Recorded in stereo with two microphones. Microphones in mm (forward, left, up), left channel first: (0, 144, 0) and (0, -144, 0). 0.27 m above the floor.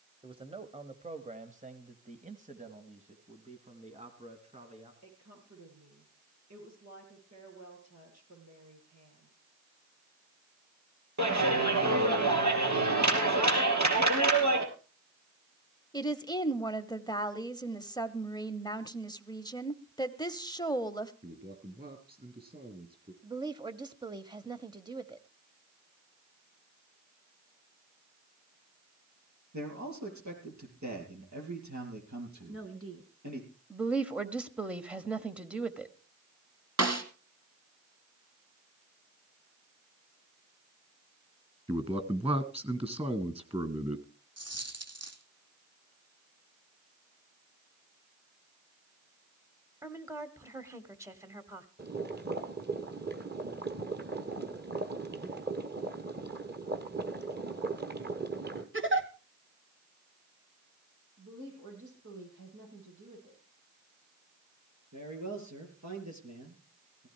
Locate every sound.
0.2 s a man speaking: 20° right (ahead or behind), 1.3 m
5.0 s a woman speaking: 65° right (ahead or behind), 7.5 m
11.2 s a clap: 75° right (ahead or behind), 4.5 m
15.9 s a woman speaking: 15° left (ahead or behind), 1.0 m
21.2 s a man speaking: 30° right (ahead or behind), 4 m
23.2 s a woman speaking: 15° right (ahead or behind), 0.9 m
29.5 s a man speaking: 75° right (ahead or behind), 6.5 m
32.4 s a woman speaking: 55° right (ahead or behind), 3 m
33.7 s a woman speaking: 5° right (ahead or behind), 1.2 m
36.8 s a snare drum: 65° right (ahead or behind), 3 m
41.7 s a man speaking: 20° right (ahead or behind), 2 m
44.4 s a dropped coin: 60° right (ahead or behind), 2.5 m
49.8 s a woman speaking: 10° right (ahead or behind), 1.4 m
51.8 s boiling: 35° right (ahead or behind), 1.6 m
58.7 s a giggle: 45° right (ahead or behind), 1.7 m
61.2 s a woman speaking: 80° right, 9.5 m
64.9 s a man speaking: 75° right (ahead or behind), 5.5 m